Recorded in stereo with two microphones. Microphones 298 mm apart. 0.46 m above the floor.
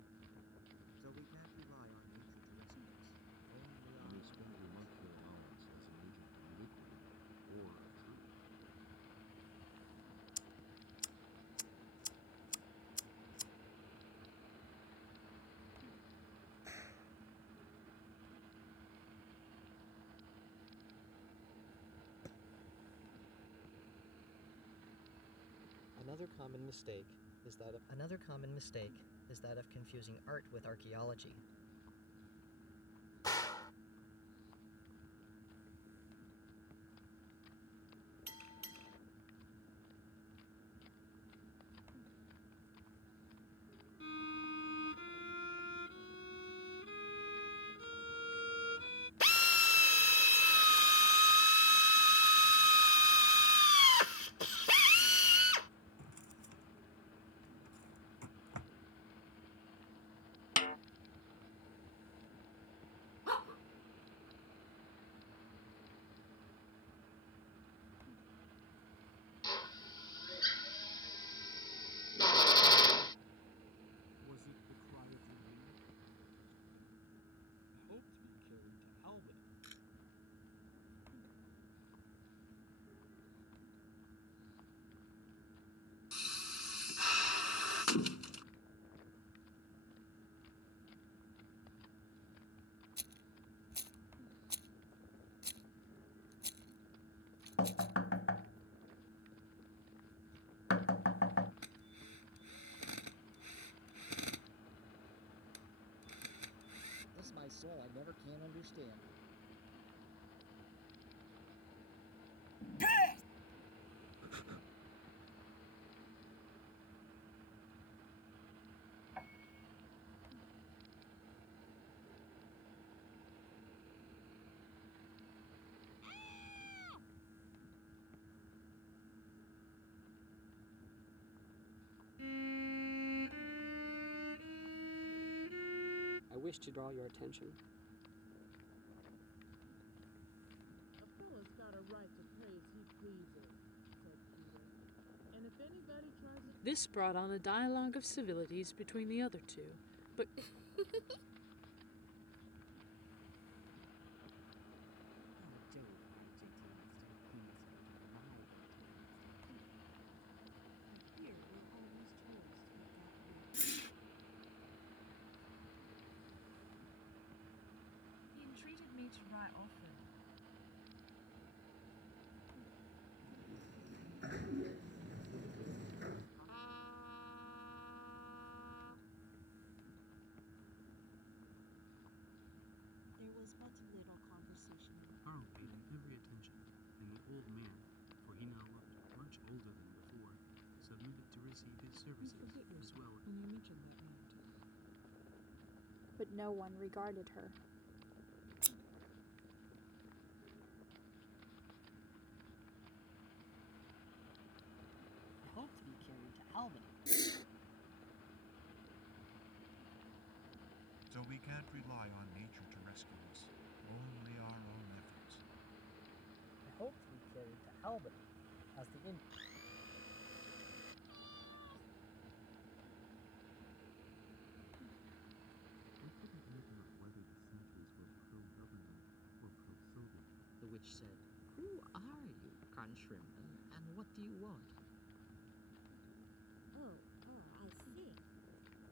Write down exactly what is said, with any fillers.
So we can't rely on nature to rescue us. Only on... You may spend your monthly allowance as an agent of iniquity or of truth. Another common mistake is that of, another common mistake is that of confusing art with archaeology. This myself I never can understand. I wish to draw your attention. A fellow's got a right to pray as he pleases, said Peter. And if anybody tries to... This brought on a dialogue of civilities between the other two, but... Treated me to write often. There was but little conversation. Carl paid him every attention, and the old man, for he now looked much older than before, submitted to receive his services as well. When you mentioned that name to her. But no one regarded her. Hope to be carried to Albany. So we can't rely on nature to rescue us, only our own efforts. I hope to be carried to Albany as the in. We couldn't make out whether the sentries were pro-government or pro-Soviet. The witch said, "Who are you, countryman, and what do you want?" Oh, oh, I see.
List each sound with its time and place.
1.0 s a man speaking: 55° right (ahead or behind); by 4.9 s 50° right (ahead or behind)
4.0 s a man speaking: 75° right (ahead or behind)
10.4 s ticking: 25° left (ahead or behind)
16.6 s a gunshot: 10° right (ahead or behind)
22.2 s a thud: 10° left (ahead or behind)
26.0 s a man speaking: 20° right (ahead or behind)
27.9 s a man speaking: 50° left (ahead or behind)
33.2 s a gunshot: 10° left (ahead or behind)
38.3 s a bell: 65° right (ahead or behind)
44.0 s a violin: 40° left (ahead or behind)
49.2 s a drill: 50° left (ahead or behind)
56.0 s a drawer: 80° right
60.6 s a snare drum: 25° left (ahead or behind)
63.3 s a dog barking: 60° right (ahead or behind)
69.4 s a drill: 15° left (ahead or behind)
74.2 s a man speaking: 75° right (ahead or behind)
77.7 s a man speaking: 70° right (ahead or behind)
79.6 s a camera shutter: 55° right (ahead or behind)
86.1 s a pop: 60° left (ahead or behind)
93.0 s a rattle: 35° right (ahead or behind)
97.6 s knocking: 45° left (ahead or behind)
101.6 s a drill: 75° right (ahead or behind)
107.2 s a man speaking: 35° right (ahead or behind)
112.6 s a shout: 30° left (ahead or behind)
114.2 s breathing: 70° right (ahead or behind)
119.2 s a piano: 5° right (ahead or behind)
126.0 s a scream: 85° right
132.2 s a violin: 55° right (ahead or behind)
136.3 s a man speaking: 20° right (ahead or behind)
141.0 s a woman speaking: 50° right (ahead or behind)
146.6 s a woman speaking: 35° left (ahead or behind)
150.4 s a giggle: 50° right (ahead or behind)
155.4 s a man speaking: 80° right
160.9 s a woman speaking: 75° right (ahead or behind)
163.5 s a whoosh: 40° left (ahead or behind)
168.3 s a woman speaking: 55° left (ahead or behind)
173.2 s a sliding door: 35° right (ahead or behind)
176.4 s a trumpet: 60° right (ahead or behind)
183.2 s a woman speaking: 80° right
185.2 s a man speaking: 60° right (ahead or behind)
192.2 s a woman speaking: 60° right (ahead or behind)
196.2 s a woman speaking: 10° right (ahead or behind)
198.6 s scissors: 70° right (ahead or behind)
205.4 s a man speaking: 25° left (ahead or behind)
207.1 s a whoosh: 15° left (ahead or behind)
211.1 s a man speaking: 65° right (ahead or behind)
216.7 s a man speaking: 10° left (ahead or behind)
219.3 s a blender: 45° right (ahead or behind)
221.1 s a cat meowing: 85° right
226.0 s a man speaking: 80° right
230.6 s a man speaking: centre (ahead or behind)
236.7 s a woman speaking: 50° right (ahead or behind)